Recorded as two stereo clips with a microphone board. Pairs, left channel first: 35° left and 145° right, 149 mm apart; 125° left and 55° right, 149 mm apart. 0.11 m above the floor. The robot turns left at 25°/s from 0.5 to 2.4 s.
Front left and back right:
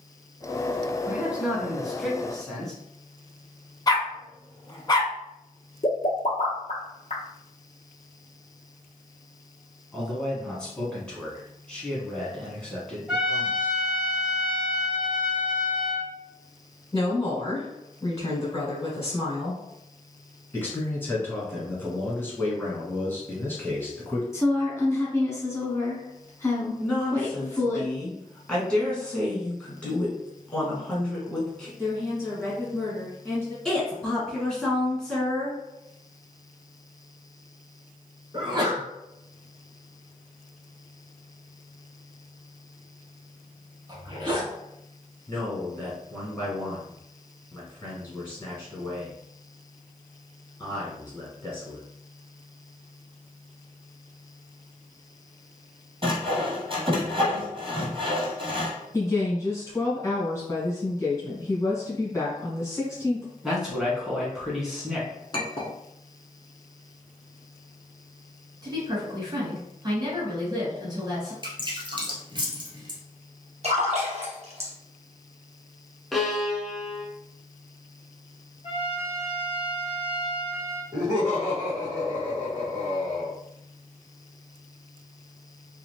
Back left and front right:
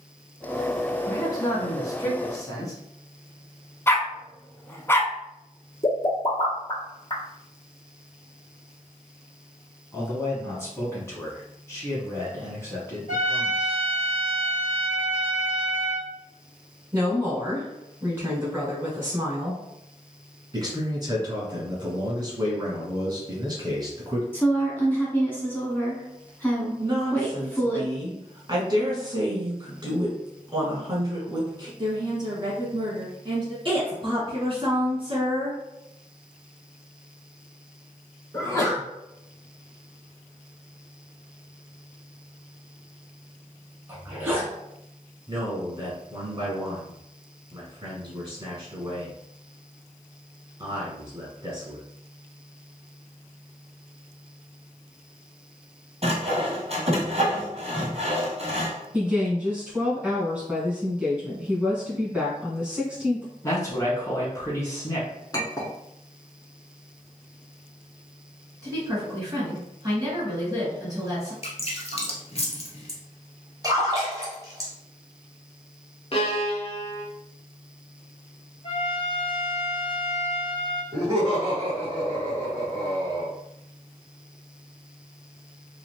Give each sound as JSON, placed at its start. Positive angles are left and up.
{"t": 1.1, "sound": "a man speaking", "azimuth_deg": 150, "distance_m": 1.1}
{"t": 3.9, "sound": "a dog barking", "azimuth_deg": 65, "distance_m": 0.6}
{"t": 5.8, "sound": "a pop", "azimuth_deg": 75, "distance_m": 0.9}
{"t": 9.9, "sound": "a man speaking", "azimuth_deg": 105, "distance_m": 1.3}
{"t": 13.1, "sound": "a trumpet", "azimuth_deg": 135, "distance_m": 1.6}
{"t": 16.9, "sound": "a woman speaking", "azimuth_deg": 0, "distance_m": 1.2}
{"t": 20.5, "sound": "a man speaking", "azimuth_deg": -30, "distance_m": 1.4}
{"t": 24.3, "sound": "a woman speaking", "azimuth_deg": 65, "distance_m": 1.1}
{"t": 26.8, "sound": "a woman speaking", "azimuth_deg": -45, "distance_m": 1.4}
{"t": 31.8, "sound": "a woman speaking", "azimuth_deg": -25, "distance_m": 1.3}
{"t": 33.6, "sound": "a woman speaking", "azimuth_deg": -50, "distance_m": 1.5}
{"t": 38.3, "sound": "a sneeze", "azimuth_deg": 180, "distance_m": 1.7}
{"t": 43.9, "sound": "a zipper", "azimuth_deg": -115, "distance_m": 1.3}
{"t": 45.3, "sound": "a man speaking", "azimuth_deg": -30, "distance_m": 1.2}
{"t": 56.0, "sound": "sawing", "azimuth_deg": -95, "distance_m": 1.3}
{"t": 58.9, "sound": "a woman speaking", "azimuth_deg": 10, "distance_m": 1.5}
{"t": 63.4, "sound": "a man speaking", "azimuth_deg": 130, "distance_m": 1.1}
{"t": 65.3, "sound": "a clink", "azimuth_deg": 70, "distance_m": 0.9}
{"t": 68.6, "sound": "a woman speaking", "azimuth_deg": -105, "distance_m": 1.8}
{"t": 71.4, "sound": "dripping", "azimuth_deg": 160, "distance_m": 0.9}
{"t": 73.6, "sound": "a splash", "azimuth_deg": -120, "distance_m": 1.6}
{"t": 76.1, "sound": "a violin", "azimuth_deg": 125, "distance_m": 0.7}
{"t": 78.6, "sound": "a trumpet", "azimuth_deg": 75, "distance_m": 0.7}
{"t": 80.9, "sound": "laughter", "azimuth_deg": -110, "distance_m": 1.7}